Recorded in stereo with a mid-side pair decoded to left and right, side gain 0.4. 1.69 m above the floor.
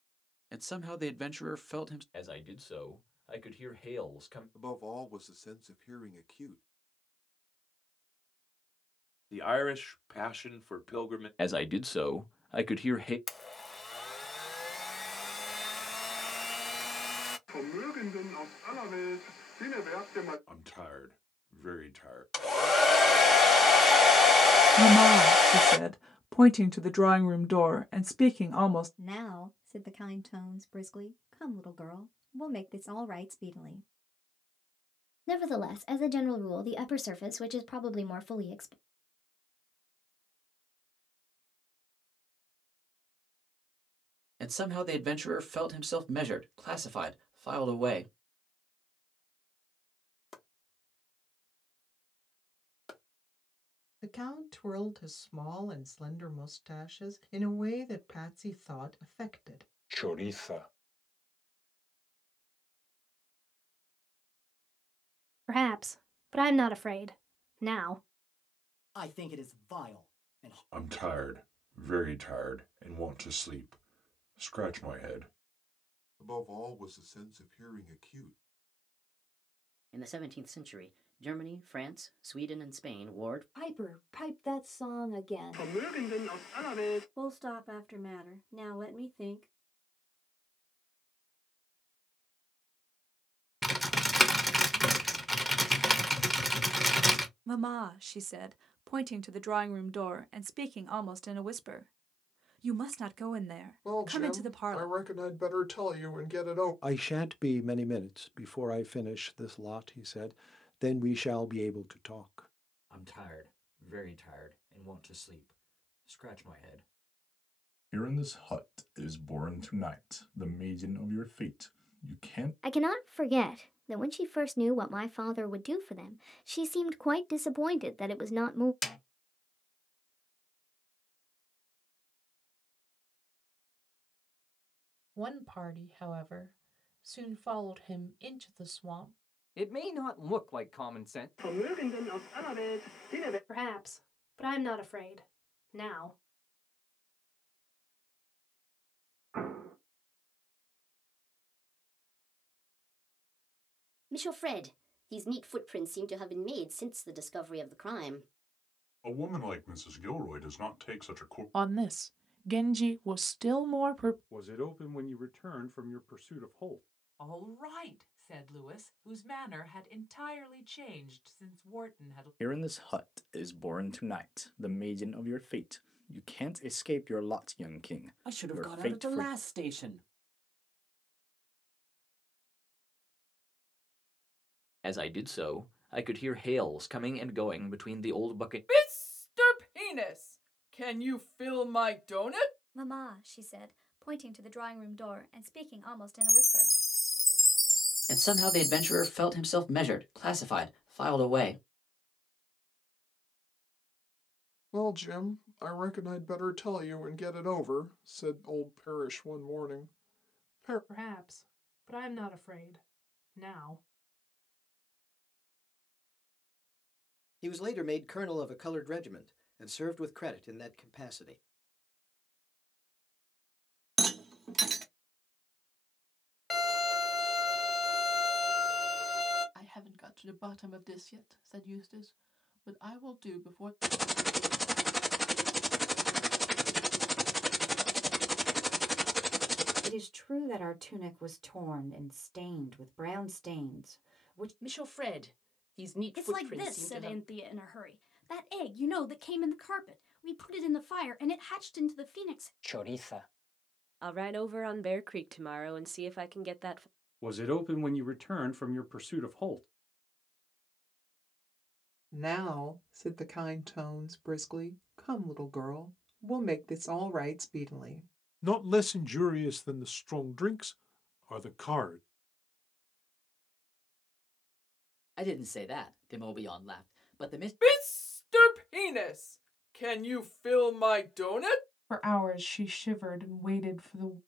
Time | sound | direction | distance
0.5 | a man speaking | straight ahead | 0.6 m
2.1 | a man speaking | 40° left | 1.3 m
4.5 | a man speaking | 35° left | 0.7 m
9.3 | a man speaking | 40° left | 1.0 m
11.4 | a man speaking | 25° left | 0.7 m
13.3 | a blender | 30° left | 0.5 m
17.5 | a man speaking | 60° left | 1.0 m
20.5 | a man speaking | 35° left | 0.9 m
22.3 | a hair dryer | 45° left | 1.3 m
24.8 | a woman speaking | 20° left | 0.5 m
29.0 | a woman speaking | 15° left | 0.5 m
35.3 | a woman speaking | 60° left | 0.9 m
44.4 | a man speaking | 65° right | 0.7 m
50.3 | chopping | 40° left | 1.0 m
54.0 | a woman speaking | 30° left | 1.5 m
59.9 | a man speaking | 25° left | 0.5 m
65.5 | a woman speaking | 45° right | 0.6 m
69.0 | a man speaking | 60° left | 0.8 m
70.7 | a man speaking | 60° right | 0.8 m
76.2 | a man speaking | 40° left | 1.4 m
79.9 | a man speaking | 35° right | 0.6 m
83.5 | a woman speaking | 15° left | 1.1 m
85.5 | a man speaking | 60° left | 0.7 m
87.2 | a woman speaking | straight ahead | 0.8 m
93.6 | typing on a keyboard | 5° right | 0.9 m
97.5 | a woman speaking | 65° right | 0.5 m
103.8 | a woman speaking | 35° left | 1.2 m
106.8 | a man speaking | 15° left | 0.5 m
112.9 | a man speaking | 25° left | 1.4 m
117.9 | a man speaking | 35° left | 1.5 m
122.6 | a woman speaking | straight ahead | 0.6 m
128.8 | a snare drum | 35° left | 1.5 m
135.2 | a woman speaking | 45° right | 1.1 m
139.6 | a man speaking | 50° left | 0.7 m
141.4 | a man speaking | 60° left | 0.6 m
143.5 | a woman speaking | 45° left | 1.2 m
149.3 | an explosion | 70° right | 0.6 m
154.1 | a woman speaking | 35° right | 0.7 m
159.0 | a man speaking | 45° left | 1.3 m
161.5 | a woman speaking | 45° right | 0.5 m
164.3 | a man speaking | 40° left | 0.5 m
167.2 | a woman speaking | 40° left | 1.4 m
172.4 | a man speaking | 20° left | 0.6 m
178.2 | a man speaking | 70° right | 0.8 m
184.8 | a man speaking | straight ahead | 0.8 m
188.7 | a shout | 20° left | 1.2 m
192.8 | a woman speaking | 5° right | 1.0 m
196.2 | a chime | 15° left | 0.9 m
198.1 | a man speaking | 65° left | 1.1 m
204.7 | a woman speaking | 50° left | 0.7 m
210.9 | a woman speaking | 30° left | 1.5 m
217.4 | a man speaking | 25° left | 0.8 m
224.0 | a rattle | 40° right | 0.7 m
226.5 | a violin | 35° left | 1.3 m
229.6 | a woman speaking | 10° right | 1.0 m
233.8 | typing on a keyboard | straight ahead | 0.5 m
239.8 | a woman speaking | 35° right | 0.9 m
244.6 | a woman speaking | 5° left | 1.0 m
246.2 | a woman speaking | 55° left | 0.9 m
252.6 | a man speaking | 35° left | 0.5 m
254.0 | a woman speaking | 45° right | 0.5 m
257.2 | a man speaking | 15° left | 0.7 m
262.1 | a woman speaking | 25° right | 0.8 m
268.4 | a man speaking | 40° left | 0.6 m
275.2 | a man speaking | 25° left | 1.0 m
277.6 | a shout | 40° left | 1.1 m
281.9 | a woman speaking | 30° left | 1.5 m